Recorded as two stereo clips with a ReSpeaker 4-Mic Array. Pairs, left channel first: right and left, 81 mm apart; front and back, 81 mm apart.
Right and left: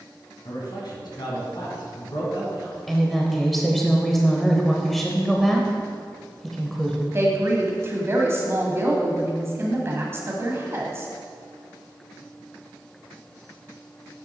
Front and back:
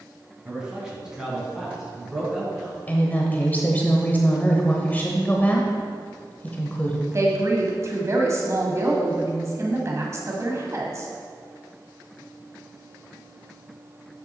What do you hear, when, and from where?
0.5 s a man speaking: 105° right, 2.5 m; by 2.8 s 90° right, 4.5 m
2.9 s a woman speaking: 5° right, 1.0 m
7.1 s a woman speaking: 140° left, 1.8 m